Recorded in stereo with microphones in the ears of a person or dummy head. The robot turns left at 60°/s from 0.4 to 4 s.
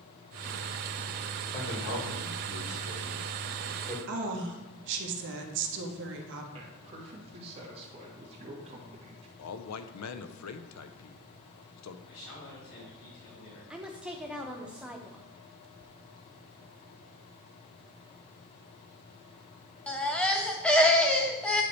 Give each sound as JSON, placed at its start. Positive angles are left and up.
{"t": 1.5, "sound": "a man speaking", "side_deg": 30, "distance_m": 1.9}
{"t": 4.1, "sound": "a woman speaking", "side_deg": -65, "distance_m": 1.2}
{"t": 6.5, "sound": "a man speaking", "side_deg": -30, "distance_m": 1.9}
{"t": 9.4, "sound": "a man speaking", "side_deg": 75, "distance_m": 0.6}
{"t": 12.1, "sound": "a man speaking", "side_deg": 65, "distance_m": 3.5}
{"t": 13.7, "sound": "a woman speaking", "side_deg": -5, "distance_m": 0.8}
{"t": 19.9, "sound": "a baby crying", "side_deg": 10, "distance_m": 0.6}